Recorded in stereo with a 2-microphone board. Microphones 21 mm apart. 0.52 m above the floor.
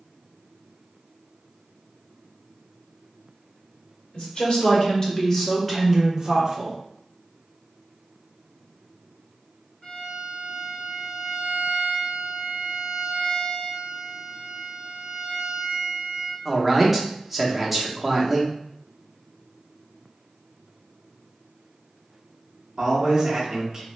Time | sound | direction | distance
4.1 | a woman speaking | 55° left (ahead or behind) | 1.5 m
9.8 | a violin | 40° left (ahead or behind) | 1.6 m
16.4 | a man speaking | 5° right (ahead or behind) | 0.7 m
22.8 | a man speaking | 20° right (ahead or behind) | 0.9 m